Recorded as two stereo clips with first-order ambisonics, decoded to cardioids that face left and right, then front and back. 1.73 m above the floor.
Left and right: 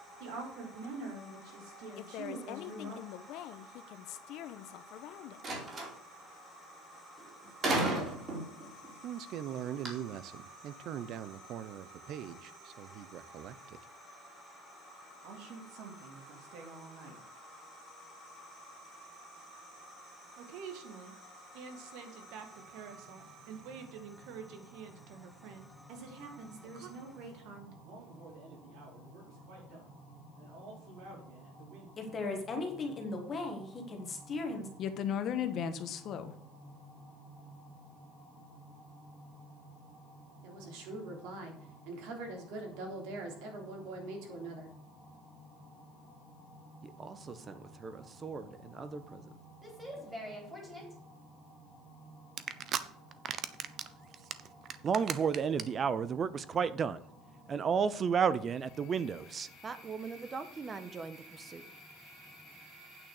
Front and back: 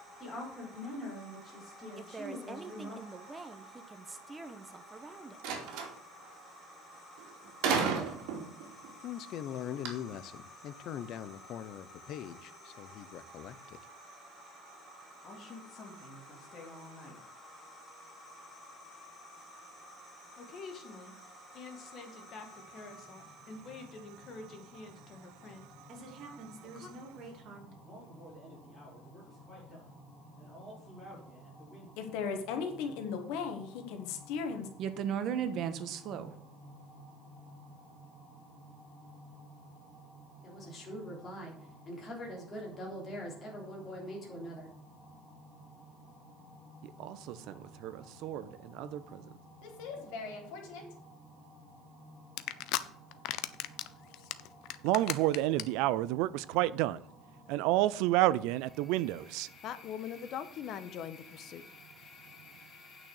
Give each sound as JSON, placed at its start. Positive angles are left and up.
{"t": 0.2, "sound": "a woman speaking", "azimuth_deg": -75, "distance_m": 5.5}
{"t": 2.0, "sound": "a woman speaking", "azimuth_deg": 105, "distance_m": 0.9}
{"t": 5.4, "sound": "a door slam", "azimuth_deg": -155, "distance_m": 3.0}
{"t": 9.0, "sound": "a man speaking", "azimuth_deg": -45, "distance_m": 0.7}
{"t": 15.2, "sound": "a woman speaking", "azimuth_deg": -60, "distance_m": 3.0}
{"t": 20.4, "sound": "a woman speaking", "azimuth_deg": -60, "distance_m": 2.0}
{"t": 25.9, "sound": "a woman speaking", "azimuth_deg": -125, "distance_m": 3.0}
{"t": 27.8, "sound": "a man speaking", "azimuth_deg": -80, "distance_m": 5.0}
{"t": 32.0, "sound": "a woman speaking", "azimuth_deg": 20, "distance_m": 1.7}
{"t": 34.8, "sound": "a woman speaking", "azimuth_deg": 135, "distance_m": 1.1}
{"t": 40.4, "sound": "a woman speaking", "azimuth_deg": -70, "distance_m": 3.5}
{"t": 46.8, "sound": "a man speaking", "azimuth_deg": -155, "distance_m": 0.8}
{"t": 49.6, "sound": "a woman speaking", "azimuth_deg": -10, "distance_m": 3.5}
{"t": 52.4, "sound": "crushing", "azimuth_deg": -35, "distance_m": 0.6}
{"t": 54.8, "sound": "a man speaking", "azimuth_deg": -155, "distance_m": 0.5}
{"t": 59.6, "sound": "a woman speaking", "azimuth_deg": -25, "distance_m": 0.8}